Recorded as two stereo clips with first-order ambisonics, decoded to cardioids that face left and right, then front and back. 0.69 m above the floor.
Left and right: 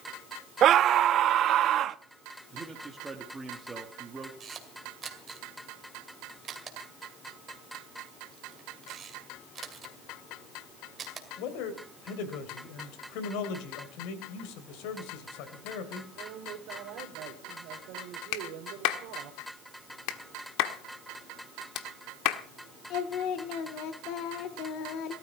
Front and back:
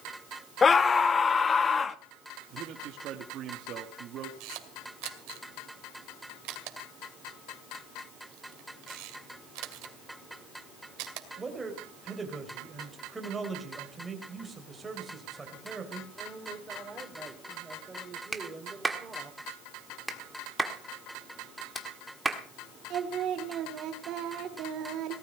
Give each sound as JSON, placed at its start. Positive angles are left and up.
{"t": 0.6, "sound": "a scream", "azimuth_deg": -60, "distance_m": 0.7}
{"t": 2.5, "sound": "a man speaking", "azimuth_deg": -160, "distance_m": 1.5}
{"t": 4.4, "sound": "a camera shutter", "azimuth_deg": -155, "distance_m": 2.0}
{"t": 11.4, "sound": "a man speaking", "azimuth_deg": 100, "distance_m": 3.0}
{"t": 16.2, "sound": "a woman speaking", "azimuth_deg": -105, "distance_m": 3.0}
{"t": 18.3, "sound": "a clap", "azimuth_deg": 95, "distance_m": 1.4}
{"t": 22.9, "sound": "singing", "azimuth_deg": 130, "distance_m": 1.3}